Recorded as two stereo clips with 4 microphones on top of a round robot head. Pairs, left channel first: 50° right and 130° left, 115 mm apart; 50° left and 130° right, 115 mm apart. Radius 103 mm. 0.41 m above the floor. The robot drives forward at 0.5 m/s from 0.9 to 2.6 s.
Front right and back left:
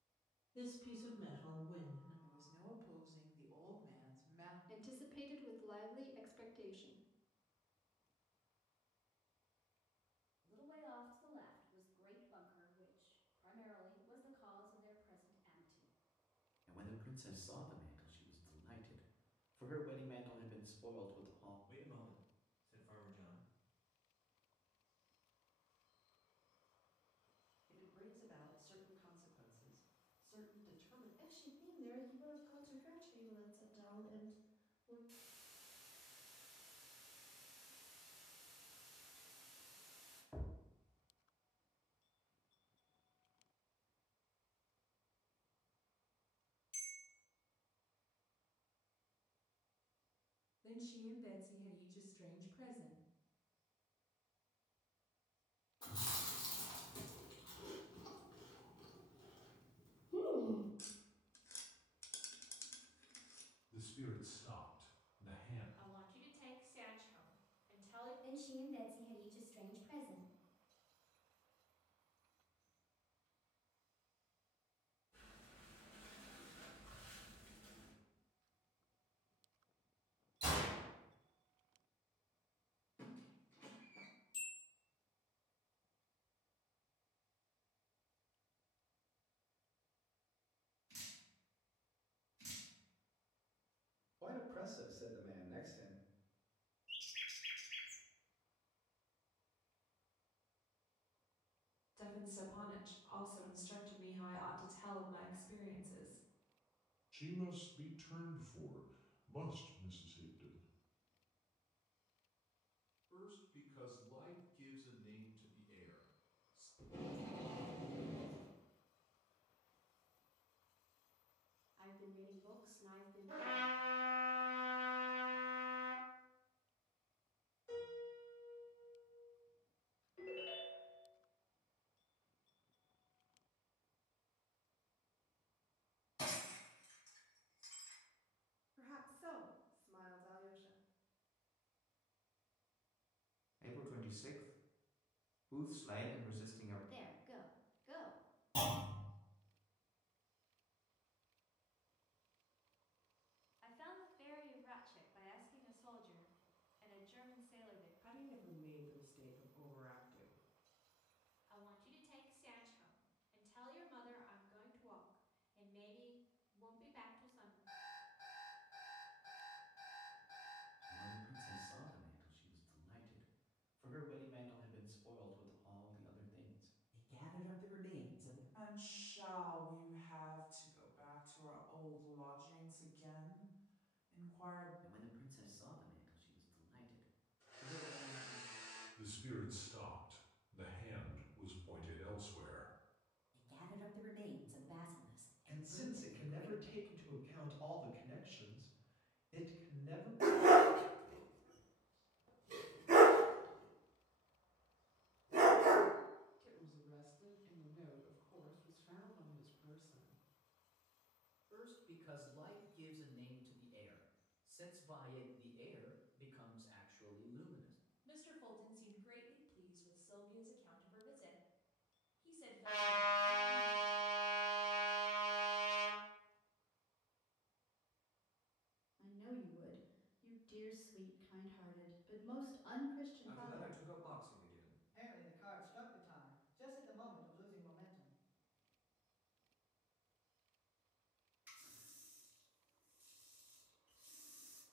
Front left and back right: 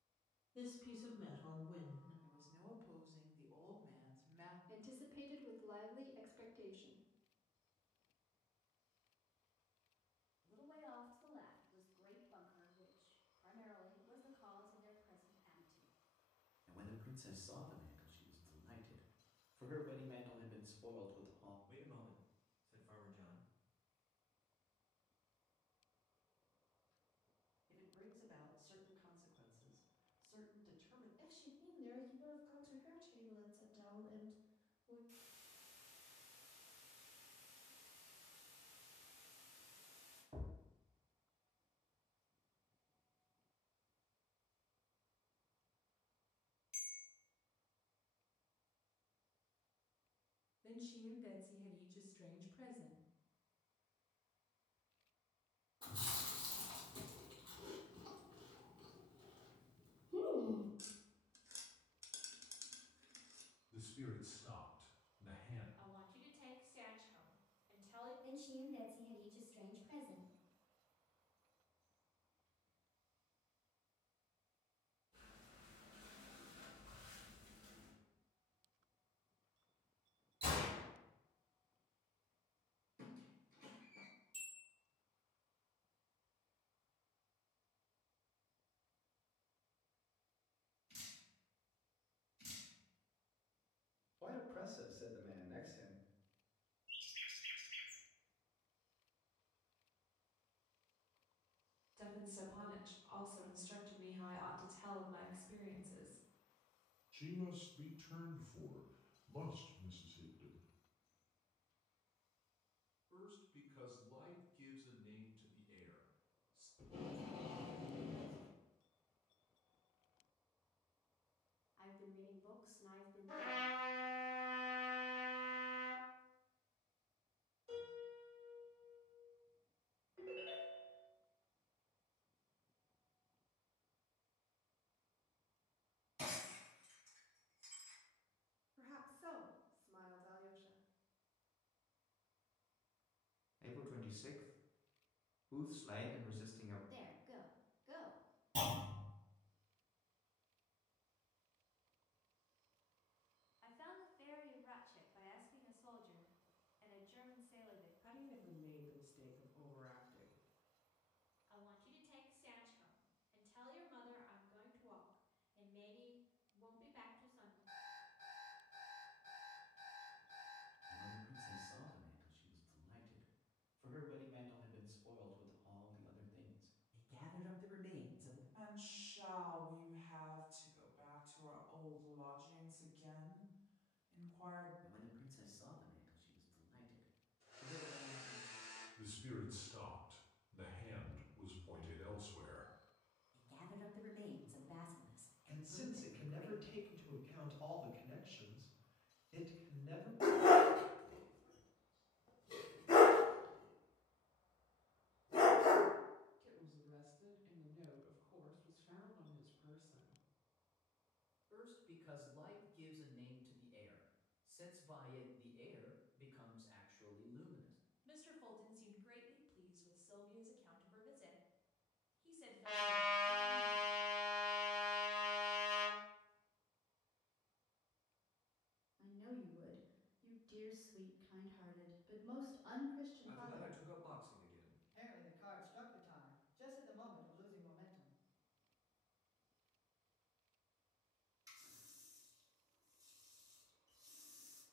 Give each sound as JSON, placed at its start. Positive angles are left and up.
{"t": 0.6, "sound": "a woman speaking", "azimuth_deg": -35, "distance_m": 1.6}
{"t": 2.2, "sound": "a woman speaking", "azimuth_deg": 170, "distance_m": 0.8}
{"t": 4.7, "sound": "a woman speaking", "azimuth_deg": -140, "distance_m": 0.8}
{"t": 10.4, "sound": "a woman speaking", "azimuth_deg": 110, "distance_m": 1.6}
{"t": 16.7, "sound": "a man speaking", "azimuth_deg": -100, "distance_m": 0.9}
{"t": 21.7, "sound": "a man speaking", "azimuth_deg": -75, "distance_m": 1.2}
{"t": 27.7, "sound": "a man speaking", "azimuth_deg": -120, "distance_m": 1.4}
{"t": 31.2, "sound": "a woman speaking", "azimuth_deg": -125, "distance_m": 1.8}
{"t": 35.1, "sound": "a hiss", "azimuth_deg": -140, "distance_m": 1.1}
{"t": 40.3, "sound": "a thud", "azimuth_deg": -145, "distance_m": 0.6}
{"t": 46.7, "sound": "a bell", "azimuth_deg": -50, "distance_m": 1.4}
{"t": 50.6, "sound": "a woman speaking", "azimuth_deg": -15, "distance_m": 0.9}
{"t": 55.8, "sound": "chewing", "azimuth_deg": -95, "distance_m": 1.1}
{"t": 60.8, "sound": "tapping", "azimuth_deg": -95, "distance_m": 0.5}
{"t": 63.7, "sound": "a man speaking", "azimuth_deg": -35, "distance_m": 1.3}
{"t": 65.7, "sound": "a woman speaking", "azimuth_deg": -170, "distance_m": 1.6}
{"t": 68.2, "sound": "a woman speaking", "azimuth_deg": -135, "distance_m": 1.8}
{"t": 75.1, "sound": "breathing", "azimuth_deg": -110, "distance_m": 1.3}
{"t": 80.4, "sound": "a gunshot", "azimuth_deg": -175, "distance_m": 1.6}
{"t": 83.0, "sound": "a squeak", "azimuth_deg": -130, "distance_m": 0.5}
{"t": 84.3, "sound": "a bell", "azimuth_deg": -110, "distance_m": 1.7}
{"t": 90.9, "sound": "dripping", "azimuth_deg": -170, "distance_m": 0.9}
{"t": 94.2, "sound": "a man speaking", "azimuth_deg": 160, "distance_m": 1.0}
{"t": 96.9, "sound": "a bird", "azimuth_deg": -145, "distance_m": 0.8}
{"t": 102.0, "sound": "a woman speaking", "azimuth_deg": -90, "distance_m": 1.7}
{"t": 107.1, "sound": "a man speaking", "azimuth_deg": -140, "distance_m": 1.5}
{"t": 113.1, "sound": "a man speaking", "azimuth_deg": -90, "distance_m": 1.5}
{"t": 116.8, "sound": "tape being pulled", "azimuth_deg": -110, "distance_m": 2.0}
{"t": 121.8, "sound": "a woman speaking", "azimuth_deg": 110, "distance_m": 1.0}
{"t": 123.3, "sound": "a trumpet", "azimuth_deg": 140, "distance_m": 1.0}
{"t": 127.7, "sound": "a piano", "azimuth_deg": -120, "distance_m": 1.8}
{"t": 130.2, "sound": "a ringtone", "azimuth_deg": -60, "distance_m": 1.0}
{"t": 136.2, "sound": "breaking glass", "azimuth_deg": -100, "distance_m": 1.7}
{"t": 138.8, "sound": "a woman speaking", "azimuth_deg": -170, "distance_m": 0.8}
{"t": 143.6, "sound": "a man speaking", "azimuth_deg": -5, "distance_m": 0.9}
{"t": 146.9, "sound": "a woman speaking", "azimuth_deg": -120, "distance_m": 0.8}
{"t": 148.6, "sound": "a clunk", "azimuth_deg": -110, "distance_m": 0.9}
{"t": 153.6, "sound": "a woman speaking", "azimuth_deg": 20, "distance_m": 0.7}
{"t": 158.0, "sound": "a woman speaking", "azimuth_deg": 75, "distance_m": 1.0}
{"t": 161.5, "sound": "a woman speaking", "azimuth_deg": -150, "distance_m": 1.3}
{"t": 167.7, "sound": "an alarm clock", "azimuth_deg": -115, "distance_m": 1.7}
{"t": 170.9, "sound": "a man speaking", "azimuth_deg": -125, "distance_m": 1.6}
{"t": 176.9, "sound": "a woman speaking", "azimuth_deg": -55, "distance_m": 1.4}
{"t": 178.5, "sound": "a woman speaking", "azimuth_deg": -120, "distance_m": 1.4}
{"t": 184.8, "sound": "a man speaking", "azimuth_deg": 70, "distance_m": 1.0}
{"t": 187.4, "sound": "a blender", "azimuth_deg": -120, "distance_m": 1.3}
{"t": 189.0, "sound": "a man speaking", "azimuth_deg": 160, "distance_m": 1.3}
{"t": 193.3, "sound": "a woman speaking", "azimuth_deg": 105, "distance_m": 0.9}
{"t": 195.5, "sound": "a man speaking", "azimuth_deg": 160, "distance_m": 1.4}
{"t": 200.2, "sound": "a dog barking", "azimuth_deg": 105, "distance_m": 0.5}
{"t": 206.4, "sound": "a woman speaking", "azimuth_deg": -140, "distance_m": 1.5}
{"t": 211.5, "sound": "a man speaking", "azimuth_deg": 170, "distance_m": 2.0}
{"t": 218.1, "sound": "a woman speaking", "azimuth_deg": -50, "distance_m": 0.8}
{"t": 222.7, "sound": "a trumpet", "azimuth_deg": -40, "distance_m": 0.9}
{"t": 229.0, "sound": "a woman speaking", "azimuth_deg": -80, "distance_m": 1.3}
{"t": 233.2, "sound": "a man speaking", "azimuth_deg": -105, "distance_m": 1.3}
{"t": 234.9, "sound": "a man speaking", "azimuth_deg": -120, "distance_m": 1.8}
{"t": 241.5, "sound": "a running tap", "azimuth_deg": -165, "distance_m": 0.8}